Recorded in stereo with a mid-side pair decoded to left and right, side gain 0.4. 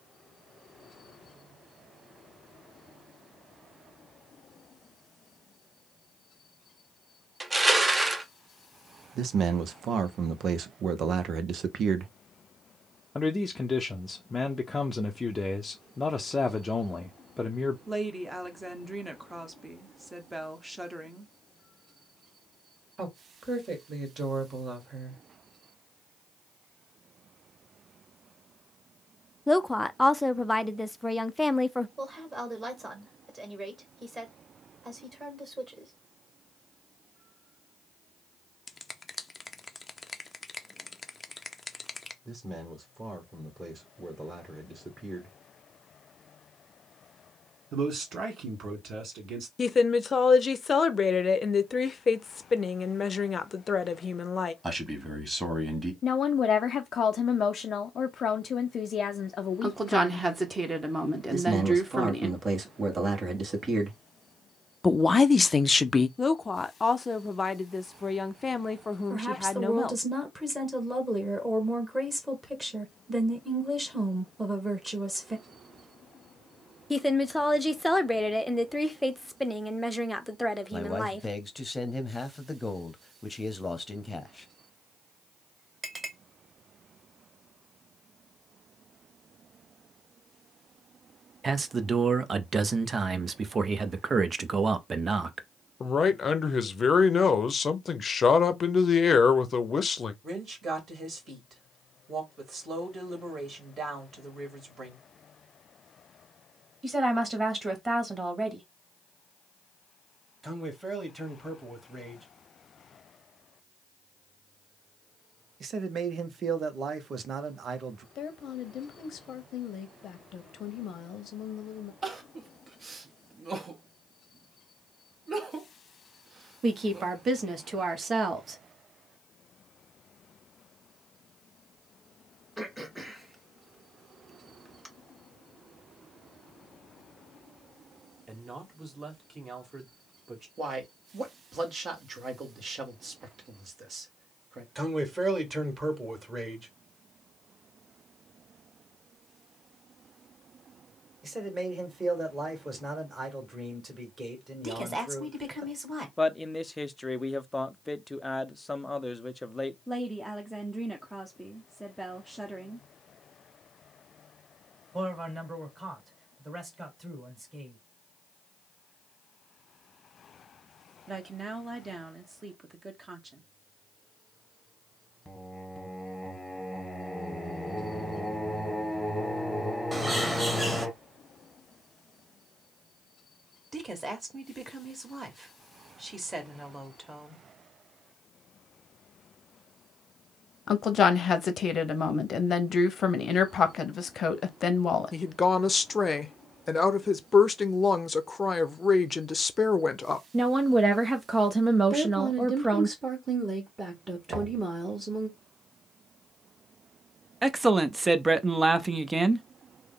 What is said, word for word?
This man was far from the place where the latter had disappeared. Under these conditions, man becomes in a few days not a savage only, but a mere... Lady Alexandrina Crosby, said Belle, shuddering. How perfectly adorable of her. Loquat also provided this for a young family for... We'll have all the lights on, at any rate, he said, as he turned the switches. This man was far from the place where the latter had disappeared. The most striking protest against heathen mythology celebrated it in the three fates spinning and measuring out the thread of human life. I should be very sorry indeed. No one would ever have called him emotional or prone to enthusiasms of a weak... Uncle John hesitated a moment and this then man drew was far from, an from the place where the latter had disappeared. But why these things should be... Loquat also provided this for a young family for whom Perhaps she had no milk. Perhaps the world does not present a lovelier or more graceful picture than the English home of a virtuous family. Heathen mythology celebrated it in the three fates spinning and measuring out the thread of human life. My wife life. begs to send him half of the gold, which he has lost in cash. Passed the door a dozen times before he had the courage to go up and knock. Right under his very nose, something shot up into the air with a whistling. Wrench got to his feet, walked with slow deliberation down to the river's brink. You said I must have asked you a thousand already. Conway fairly turned purple with rage. He said it made him feel that life was not an idle... Thereupon a dimpling, sparkling lake backed up twenty miles among the little... No. No. We keep our business to ourselves. And naught was left King Alfred, but... Why, what bloodshot, draggled, disheveled spectacle is this? Conway fairly turned purple with rage. He said it made him feel that life was not an idle dream to be gaped and yawned through. Dick has asked me to become his wife. But in this history we have thought fit to add some others which have late... Lady Alexandrina Crosby, said Belle, shuddering. Four of our number were caught, but the rest got through unscathed. But I can now lie down and sleep with a good conscience. Dick has asked me to become his wife, she said in a low tone. Uncle John hesitated a moment and then drew from an inner pocket of his coat a thin wallet. He had gone astray, and out of his bursting lungs a cry of rage and despair went up. No one would ever have called him emotional or prone... sparkling lake backed up twenty miles among... Excellent, said Breton, laughing again.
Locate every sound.
7.4 s crushing: 25° right, 0.8 m
9.2 s a man speaking: 70° right, 0.6 m
13.2 s a man speaking: 25° left, 0.6 m
17.9 s a woman speaking: 20° right, 1.0 m
23.0 s a woman speaking: 55° right, 1.9 m
29.5 s a woman speaking: 5° left, 0.6 m
32.0 s a woman speaking: 30° right, 1.9 m
38.7 s a finger snap: 20° left, 0.6 m
42.2 s a man speaking: 30° right, 1.7 m
47.7 s a man speaking: 70° right, 1.8 m
49.6 s a woman speaking: 40° left, 0.7 m
54.6 s a man speaking: 15° right, 1.8 m
56.0 s a woman speaking: 55° left, 0.5 m
59.6 s a woman speaking: 25° right, 1.2 m
61.3 s a man speaking: 50° right, 1.5 m
64.8 s a man speaking: 30° left, 0.6 m
66.2 s a woman speaking: 30° left, 0.6 m
69.1 s a woman speaking: 15° right, 1.4 m
76.9 s a woman speaking: 5° left, 0.8 m
80.7 s a man speaking: 20° left, 0.9 m
85.8 s a clink: 30° right, 2.0 m
91.4 s a man speaking: 45° right, 0.7 m
95.8 s a man speaking: 45° left, 0.7 m
100.2 s a woman speaking: 55° right, 2.0 m
106.8 s a woman speaking: 25° right, 2 m
110.4 s a man speaking: 20° right, 1.6 m
115.6 s a man speaking: 60° right, 0.7 m
118.2 s a woman speaking: 65° left, 0.9 m
122.0 s crying: 45° right, 1.1 m
126.6 s a woman speaking: 55° right, 1.0 m
132.6 s throat clearing: 5° right, 1.5 m
138.3 s a man speaking: 40° right, 1.9 m
140.6 s a man speaking: 55° right, 1.6 m
144.8 s a man speaking: 30° right, 1.9 m
151.2 s a man speaking: 30° right, 1.9 m
154.6 s a woman speaking: 30° right, 2.0 m
156.2 s a man speaking: 15° left, 0.6 m
159.9 s a woman speaking: 10° right, 0.8 m
164.9 s a man speaking: 30° right, 1.9 m
171.1 s a woman speaking: 35° right, 1.3 m
175.2 s singing: straight ahead, 1.2 m
179.9 s a bird: 15° right, 1.5 m
183.7 s a woman speaking: 25° right, 1.7 m
190.7 s a woman speaking: 55° left, 0.8 m
195.1 s a woman speaking: 30° left, 0.7 m
200.3 s a woman speaking: 30° right, 0.6 m
201.9 s a woman speaking: 30° right, 1.6 m
204.3 s knocking: 65° right, 1.4 m
207.4 s a man speaking: 25° right, 0.6 m